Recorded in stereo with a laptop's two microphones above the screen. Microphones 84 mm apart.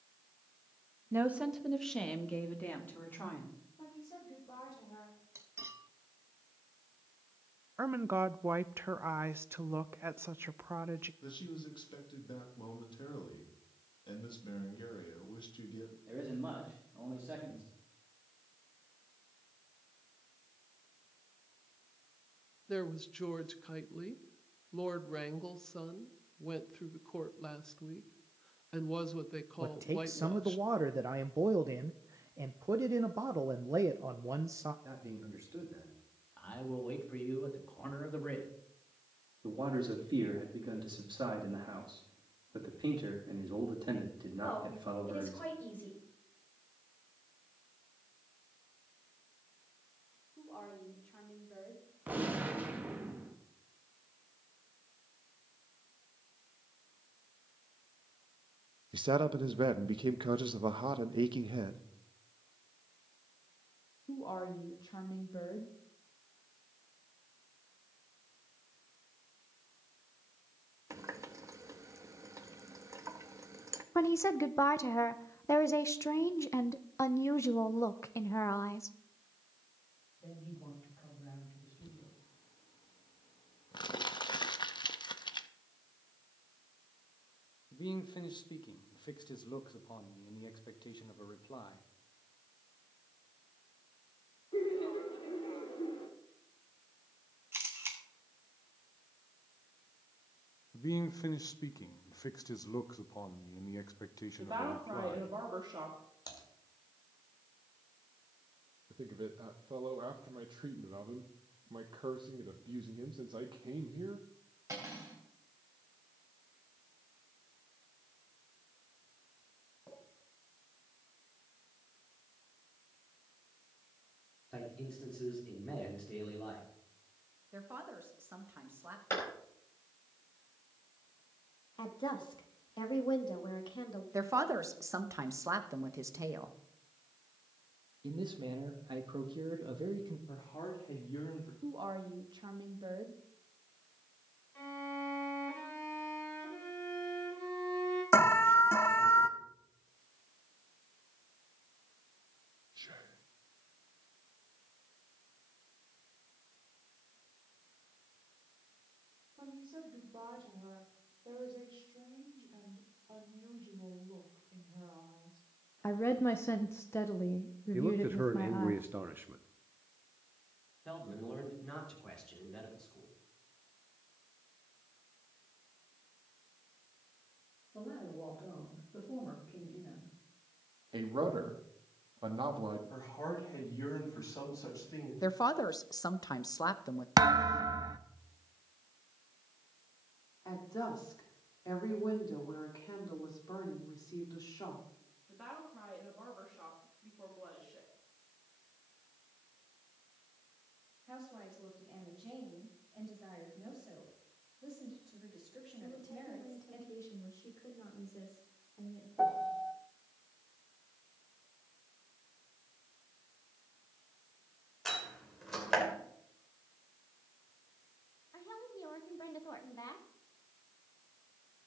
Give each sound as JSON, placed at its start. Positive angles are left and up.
{"t": 1.1, "sound": "a woman speaking", "side_deg": -30, "distance_m": 1.0}
{"t": 3.8, "sound": "a woman speaking", "side_deg": 45, "distance_m": 5.0}
{"t": 5.3, "sound": "cutlery clinking", "side_deg": -35, "distance_m": 0.6}
{"t": 7.8, "sound": "a woman speaking", "side_deg": -30, "distance_m": 0.5}
{"t": 11.2, "sound": "a man speaking", "side_deg": 70, "distance_m": 1.9}
{"t": 16.1, "sound": "a man speaking", "side_deg": -20, "distance_m": 3.0}
{"t": 22.7, "sound": "a woman speaking", "side_deg": 5, "distance_m": 0.9}
{"t": 29.6, "sound": "a man speaking", "side_deg": -40, "distance_m": 0.5}
{"t": 34.8, "sound": "a man speaking", "side_deg": -35, "distance_m": 2.5}
{"t": 36.4, "sound": "a man speaking", "side_deg": 20, "distance_m": 2.0}
{"t": 39.4, "sound": "a man speaking", "side_deg": -65, "distance_m": 2.0}
{"t": 44.4, "sound": "a woman speaking", "side_deg": 20, "distance_m": 5.0}
{"t": 50.4, "sound": "a woman speaking", "side_deg": 15, "distance_m": 3.5}
{"t": 52.1, "sound": "a gunshot", "side_deg": -20, "distance_m": 1.1}
{"t": 58.9, "sound": "a man speaking", "side_deg": -75, "distance_m": 0.7}
{"t": 64.1, "sound": "a woman speaking", "side_deg": 55, "distance_m": 1.1}
{"t": 70.9, "sound": "a running tap", "side_deg": -40, "distance_m": 0.9}
{"t": 74.0, "sound": "a woman speaking", "side_deg": 35, "distance_m": 0.8}
{"t": 80.2, "sound": "a man speaking", "side_deg": 30, "distance_m": 7.0}
{"t": 81.8, "sound": "crumpling", "side_deg": 65, "distance_m": 0.6}
{"t": 87.7, "sound": "a man speaking", "side_deg": 65, "distance_m": 1.0}
{"t": 94.5, "sound": "laughter", "side_deg": 85, "distance_m": 3.0}
{"t": 97.5, "sound": "a camera shutter", "side_deg": -30, "distance_m": 1.5}
{"t": 100.7, "sound": "a man speaking", "side_deg": 45, "distance_m": 0.7}
{"t": 104.4, "sound": "a woman speaking", "side_deg": -60, "distance_m": 2.5}
{"t": 106.3, "sound": "typing on a keyboard", "side_deg": 55, "distance_m": 1.7}
{"t": 108.9, "sound": "a man speaking", "side_deg": -65, "distance_m": 0.9}
{"t": 114.7, "sound": "cutlery clinking", "side_deg": -35, "distance_m": 3.0}
{"t": 119.9, "sound": "a clink", "side_deg": 10, "distance_m": 4.5}
{"t": 124.5, "sound": "a man speaking", "side_deg": 15, "distance_m": 2.5}
{"t": 127.5, "sound": "a woman speaking", "side_deg": -25, "distance_m": 1.7}
{"t": 129.1, "sound": "a clap", "side_deg": 35, "distance_m": 4.5}
{"t": 131.8, "sound": "a woman speaking", "side_deg": 65, "distance_m": 2.0}
{"t": 134.1, "sound": "a woman speaking", "side_deg": -35, "distance_m": 0.9}
{"t": 138.0, "sound": "a man speaking", "side_deg": -70, "distance_m": 1.3}
{"t": 140.3, "sound": "a man speaking", "side_deg": 65, "distance_m": 2.5}
{"t": 141.6, "sound": "a woman speaking", "side_deg": -65, "distance_m": 1.6}
{"t": 144.6, "sound": "a violin", "side_deg": 25, "distance_m": 3.0}
{"t": 148.1, "sound": "an alarm", "side_deg": 30, "distance_m": 0.7}
{"t": 152.8, "sound": "whispering", "side_deg": -55, "distance_m": 0.8}
{"t": 159.4, "sound": "a woman speaking", "side_deg": -55, "distance_m": 3.0}
{"t": 165.8, "sound": "a woman speaking", "side_deg": 30, "distance_m": 0.8}
{"t": 167.7, "sound": "a man speaking", "side_deg": -25, "distance_m": 0.5}
{"t": 170.8, "sound": "a man speaking", "side_deg": 10, "distance_m": 3.5}
{"t": 177.7, "sound": "a woman speaking", "side_deg": 25, "distance_m": 3.0}
{"t": 180.9, "sound": "a man speaking", "side_deg": -75, "distance_m": 1.4}
{"t": 182.9, "sound": "a man speaking", "side_deg": 40, "distance_m": 7.0}
{"t": 185.2, "sound": "a woman speaking", "side_deg": 50, "distance_m": 0.5}
{"t": 187.2, "sound": "a thud", "side_deg": -50, "distance_m": 0.5}
{"t": 190.4, "sound": "a woman speaking", "side_deg": 50, "distance_m": 3.0}
{"t": 195.3, "sound": "a woman speaking", "side_deg": 0, "distance_m": 2.5}
{"t": 201.1, "sound": "a woman speaking", "side_deg": -5, "distance_m": 6.0}
{"t": 205.8, "sound": "a woman speaking", "side_deg": 45, "distance_m": 3.0}
{"t": 209.2, "sound": "a piano", "side_deg": 0, "distance_m": 0.9}
{"t": 214.8, "sound": "a door slam", "side_deg": 5, "distance_m": 2.5}
{"t": 218.3, "sound": "a woman speaking", "side_deg": 45, "distance_m": 2.0}